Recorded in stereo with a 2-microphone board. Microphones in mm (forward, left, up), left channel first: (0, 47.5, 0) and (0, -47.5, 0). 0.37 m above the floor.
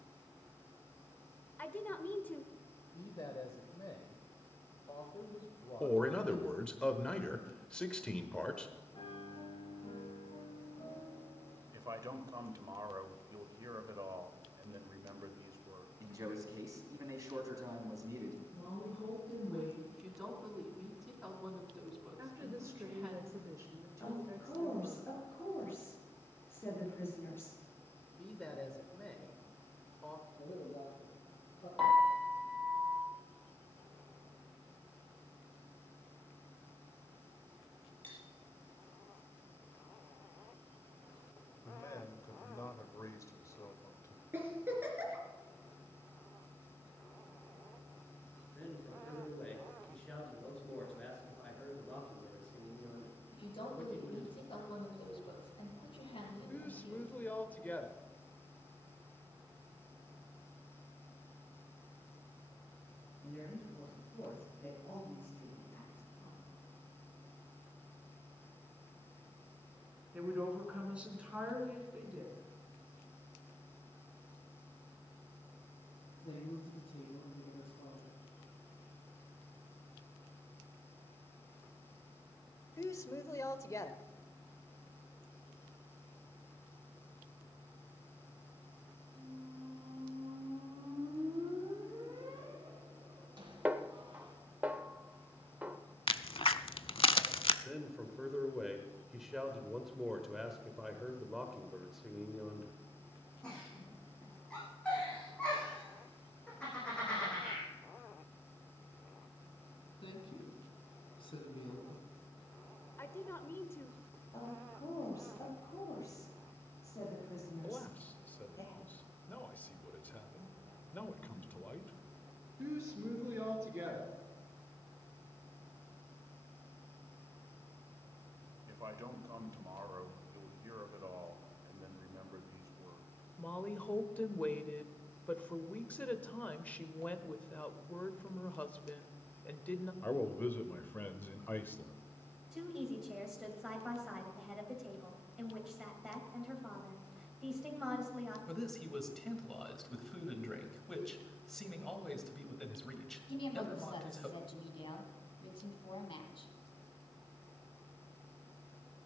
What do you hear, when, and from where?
1.6 s a woman speaking: 20° left (ahead or behind), 1.0 m
2.9 s a man speaking: 45° left (ahead or behind), 1.2 m
5.8 s a man speaking: 10° left (ahead or behind), 1.0 m
8.9 s a piano: 90° left, 5.5 m
11.7 s a man speaking: 45° right (ahead or behind), 1.2 m
16.0 s a man speaking: 35° right (ahead or behind), 3.5 m
18.5 s a woman speaking: centre (ahead or behind), 6 m
19.9 s a woman speaking: 5° right (ahead or behind), 3.5 m
22.2 s a woman speaking: 35° right (ahead or behind), 1.1 m
24.0 s a woman speaking: 25° left (ahead or behind), 6.5 m
28.2 s a man speaking: 10° left (ahead or behind), 1.4 m
30.4 s a man speaking: 75° left (ahead or behind), 5.5 m
31.8 s a piano: centre (ahead or behind), 5 m
38.0 s cutlery clinking: 20° left (ahead or behind), 6 m
41.6 s a man speaking: 35° left (ahead or behind), 1.5 m
44.3 s a giggle: 25° right (ahead or behind), 3.5 m
48.5 s a man speaking: 10° left (ahead or behind), 6.5 m
53.3 s a woman speaking: 70° left (ahead or behind), 7 m
56.5 s a woman speaking: 20° left (ahead or behind), 1.2 m
63.2 s a man speaking: 20° left (ahead or behind), 7.5 m
70.1 s a woman speaking: 10° right (ahead or behind), 4 m
76.2 s a man speaking: 75° left (ahead or behind), 4.5 m
82.8 s a woman speaking: 35° left (ahead or behind), 0.9 m
89.2 s a squeak: 55° right (ahead or behind), 2.5 m
93.7 s a snare drum: 15° right (ahead or behind), 0.8 m
96.1 s a crack: 75° left (ahead or behind), 0.5 m
97.7 s a man speaking: 5° right (ahead or behind), 1.2 m
103.4 s a giggle: 10° left (ahead or behind), 8.5 m
110.0 s a woman speaking: 70° left (ahead or behind), 3 m
113.0 s a woman speaking: 25° left (ahead or behind), 0.9 m
114.3 s a woman speaking: 35° left (ahead or behind), 8.5 m
117.6 s a man speaking: 20° left (ahead or behind), 1.0 m
122.6 s a woman speaking: 35° right (ahead or behind), 3.5 m
128.7 s a man speaking: 40° right (ahead or behind), 1.3 m
133.4 s a woman speaking: 15° left (ahead or behind), 1.0 m
140.0 s a man speaking: 20° left (ahead or behind), 1.0 m
142.5 s a woman speaking: 5° right (ahead or behind), 2 m
148.5 s a man speaking: 5° left (ahead or behind), 2 m
153.3 s a woman speaking: 65° left (ahead or behind), 2 m